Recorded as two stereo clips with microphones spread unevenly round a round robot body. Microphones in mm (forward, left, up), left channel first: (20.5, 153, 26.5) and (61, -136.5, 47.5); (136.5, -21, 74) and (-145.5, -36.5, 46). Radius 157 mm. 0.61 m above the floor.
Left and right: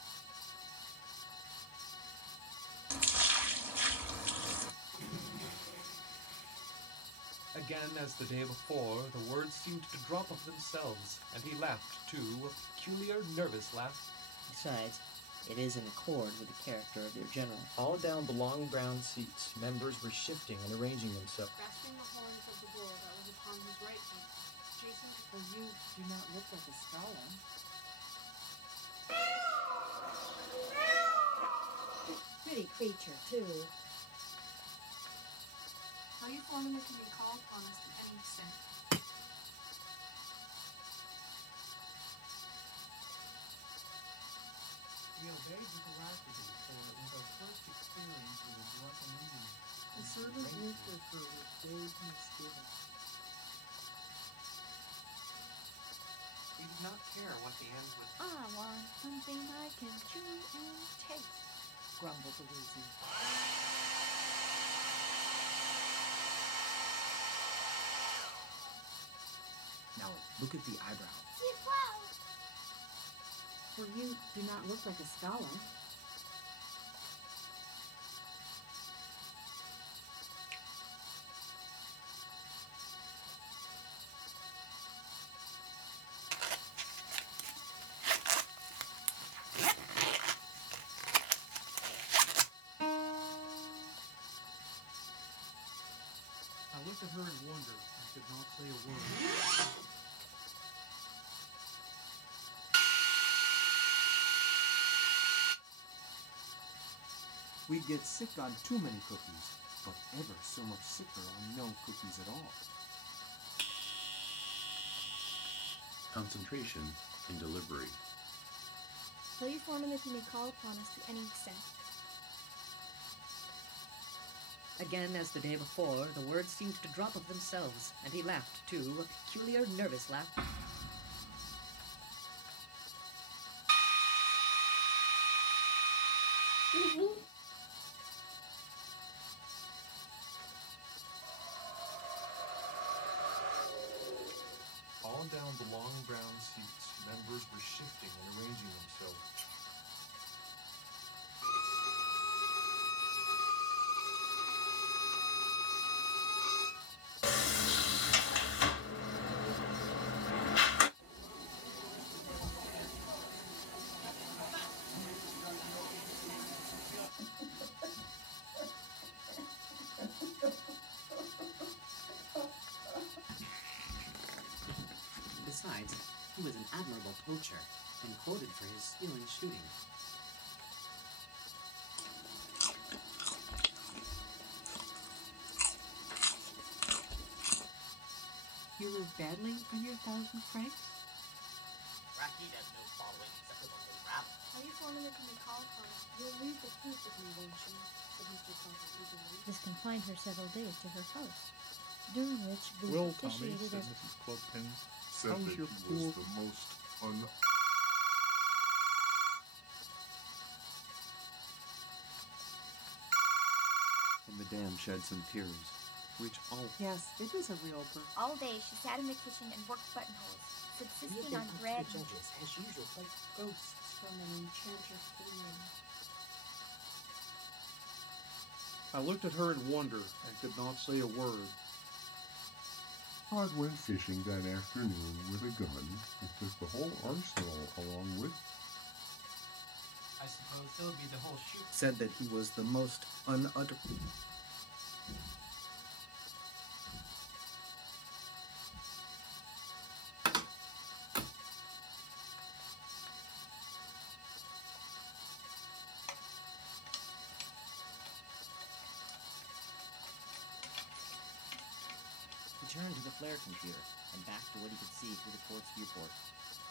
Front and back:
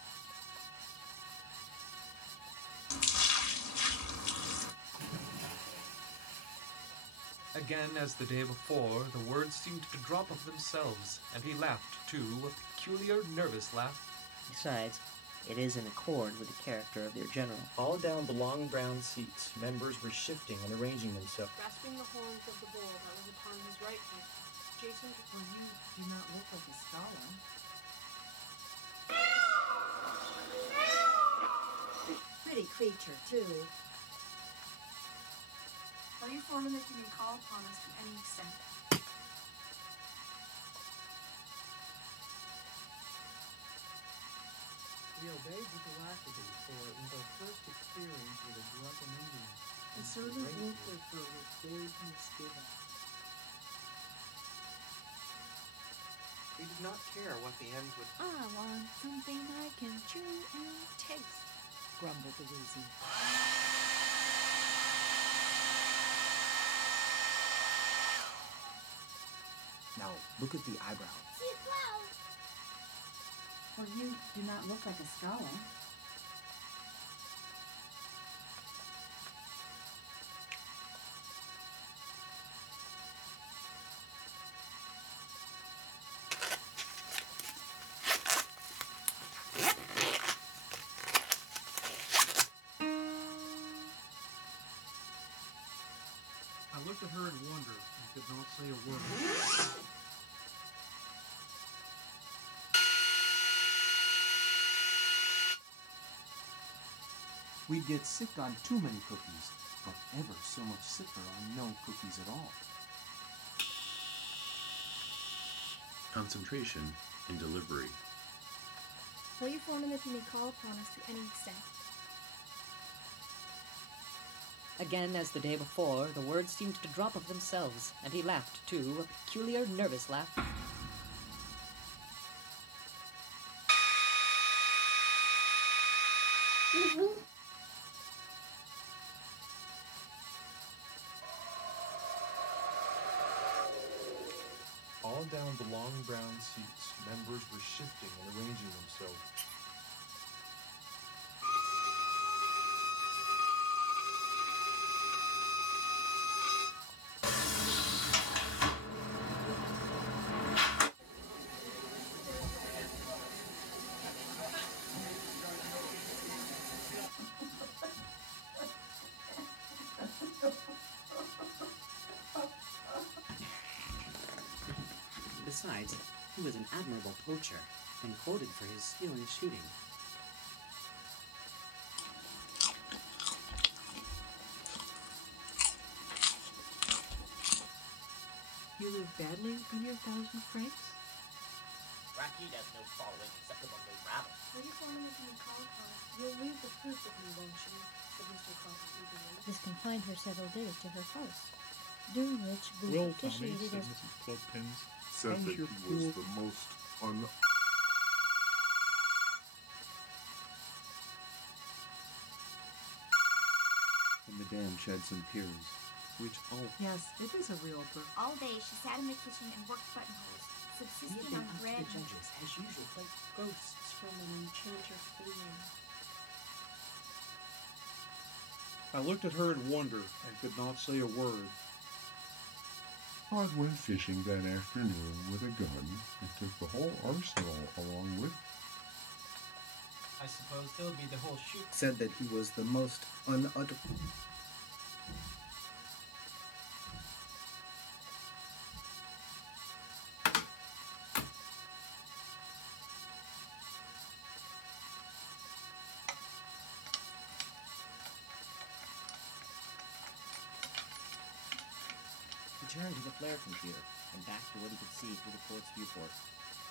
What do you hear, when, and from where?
2.9 s a splash: 5° left, 1.1 m
4.9 s a splash: 150° right, 2 m
7.5 s a man speaking: 150° right, 1.3 m
14.5 s a man speaking: 115° right, 0.6 m
17.8 s a man speaking: 50° left, 1.2 m
21.6 s a woman speaking: 115° right, 2 m
25.3 s a woman speaking: 20° right, 1.2 m
29.1 s a bird: 160° right, 1.2 m
32.5 s a woman speaking: 150° right, 2.5 m
36.2 s a woman speaking: 125° right, 3 m
38.9 s breaking glass: 110° right, 2.5 m
45.2 s a woman speaking: 105° right, 2.5 m
50.0 s a woman speaking: 120° right, 1.4 m
56.6 s a man speaking: 90° right, 2 m
58.2 s a woman speaking: 170° right, 0.6 m
63.0 s a hair dryer: 145° right, 1.5 m
70.0 s a man speaking: 80° right, 0.7 m
71.3 s a child speaking: 55° right, 1.7 m
73.8 s a woman speaking: 45° right, 1.6 m
80.5 s a finger snap: 110° right, 0.7 m
86.3 s a zipper: 90° right, 0.7 m
92.8 s a guitar: 120° right, 2 m
96.7 s a man speaking: 150° right, 2.0 m
98.9 s a zipper: 80° right, 1.2 m
102.7 s a drill: 65° right, 1.1 m
107.7 s a man speaking: 150° left, 1.2 m
113.6 s a bell: straight ahead, 1.4 m
116.1 s a man speaking: 175° left, 1.3 m
119.4 s a woman speaking: 30° right, 0.8 m
124.8 s a man speaking: 125° right, 0.7 m
130.4 s an explosion: 90° right, 1.5 m
133.7 s a drill: 125° right, 2.5 m
136.7 s a child speaking: 130° left, 0.5 m
141.2 s a whoosh: 130° right, 1.0 m
145.0 s a man speaking: 105° right, 1.9 m
149.4 s a squeak: 130° right, 2.5 m
151.4 s a violin: 30° left, 0.7 m
157.2 s a sliding door: 50° left, 0.7 m
161.0 s frying: 120° right, 2 m
167.2 s laughter: 140° right, 2.5 m
173.3 s footsteps: 110° right, 1.1 m; by 176.0 s 65° left, 0.8 m
175.4 s a man speaking: 125° right, 1.1 m
182.0 s chewing: 20° left, 0.5 m
188.8 s a woman speaking: 5° left, 1.5 m
192.2 s a man speaking: 100° right, 2.5 m
194.5 s a woman speaking: 40° right, 1.5 m
196.1 s a woman speaking: 140° right, 1.6 m
199.5 s a woman speaking: 45° right, 0.5 m
202.9 s a man speaking: 10° right, 0.5 m
205.1 s a man speaking: 80° right, 1.5 m
207.4 s a phone ringing: 70° right, 0.9 m
214.3 s a man speaking: 15° left, 0.6 m
216.8 s a woman speaking: straight ahead, 0.8 m
218.2 s a woman speaking: 5° left, 1.1 m
221.0 s a woman speaking: 30° right, 1.5 m
222.9 s a woman speaking: 165° right, 1.0 m
228.9 s a man speaking: 30° right, 0.8 m
233.3 s a man speaking: 160° left, 1.0 m
237.4 s chopping: 100° right, 2.5 m
240.2 s a man speaking: 110° right, 3.5 m
241.7 s a man speaking: 50° right, 0.9 m
243.8 s breathing: 135° right, 2.5 m
250.2 s a cupboard door: 5° right, 0.5 m
256.1 s keys jangling: 160° left, 0.8 m
262.6 s a man speaking: 40° right, 0.7 m